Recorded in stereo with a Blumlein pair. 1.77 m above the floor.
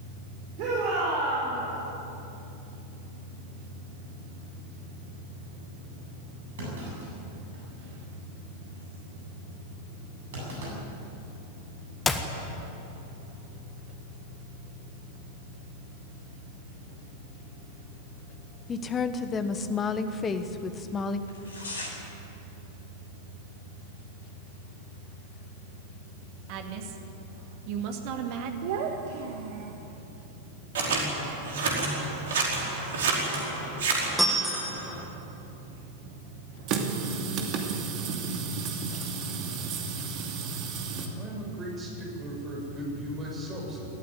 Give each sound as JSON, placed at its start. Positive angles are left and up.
{"t": 0.6, "sound": "a shout", "azimuth_deg": -45, "distance_m": 5.5}
{"t": 6.6, "sound": "a clunk", "azimuth_deg": -60, "distance_m": 7.5}
{"t": 12.1, "sound": "a clap", "azimuth_deg": 20, "distance_m": 1.6}
{"t": 18.7, "sound": "a woman speaking", "azimuth_deg": 20, "distance_m": 1.3}
{"t": 21.3, "sound": "tearing paper", "azimuth_deg": 70, "distance_m": 4.5}
{"t": 26.5, "sound": "a woman speaking", "azimuth_deg": -45, "distance_m": 2.5}
{"t": 28.6, "sound": "a child speaking", "azimuth_deg": -50, "distance_m": 1.9}
{"t": 30.8, "sound": "scissors", "azimuth_deg": -60, "distance_m": 4.5}
{"t": 34.2, "sound": "breaking glass", "azimuth_deg": 0, "distance_m": 9.5}
{"t": 36.7, "sound": "a running tap", "azimuth_deg": -40, "distance_m": 2.5}
{"t": 41.2, "sound": "a man speaking", "azimuth_deg": -20, "distance_m": 7.5}